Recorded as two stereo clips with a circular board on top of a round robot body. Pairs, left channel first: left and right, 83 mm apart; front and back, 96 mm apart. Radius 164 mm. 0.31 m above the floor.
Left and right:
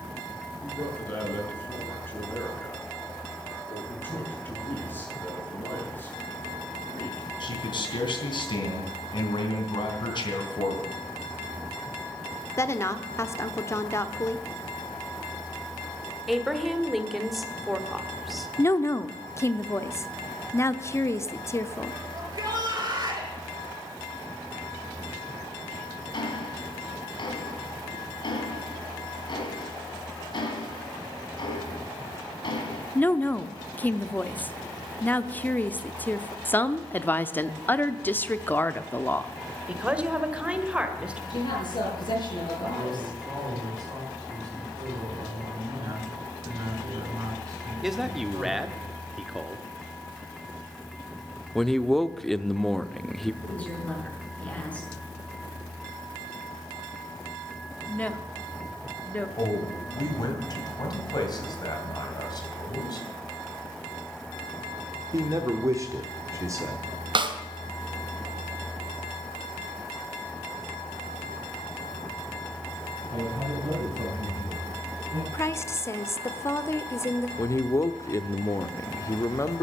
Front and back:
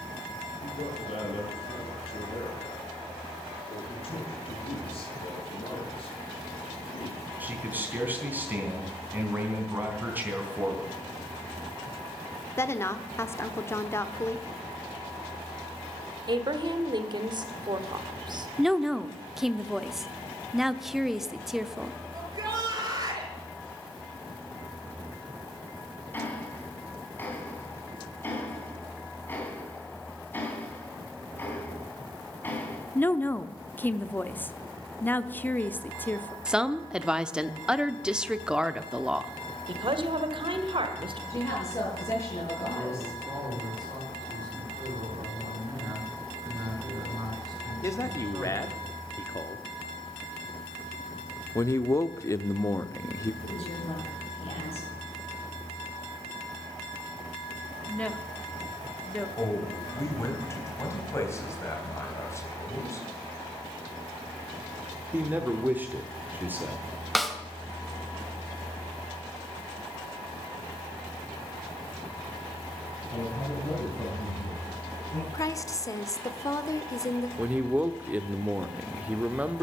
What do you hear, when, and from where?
0.6 s a man speaking: 25° left, 7.5 m
7.4 s a man speaking: 110° left, 3.5 m
12.6 s a woman speaking: 50° left, 1.1 m
16.3 s a woman speaking: straight behind, 1.9 m
18.6 s a woman speaking: 95° left, 1.0 m
22.1 s a shout: 140° right, 6 m
26.1 s ticking: 70° left, 3 m
33.0 s a woman speaking: 50° left, 1.0 m
36.5 s a woman speaking: 110° left, 0.9 m
39.7 s a woman speaking: 165° right, 1.9 m
41.3 s a woman speaking: 60° left, 7.5 m
42.8 s a man speaking: 130° right, 6 m
47.8 s a man speaking: 10° right, 1.0 m
51.5 s a man speaking: 5° left, 1.0 m
53.4 s a woman speaking: 15° left, 7.5 m
57.9 s a woman speaking: 55° left, 1.4 m
59.4 s a man speaking: 60° left, 4 m
65.1 s a man speaking: 115° right, 1.5 m
67.2 s a snare drum: 90° right, 1.9 m
73.1 s a man speaking: 50° right, 3.5 m
75.3 s a woman speaking: 45° left, 1.1 m
77.4 s a man speaking: 115° left, 1.1 m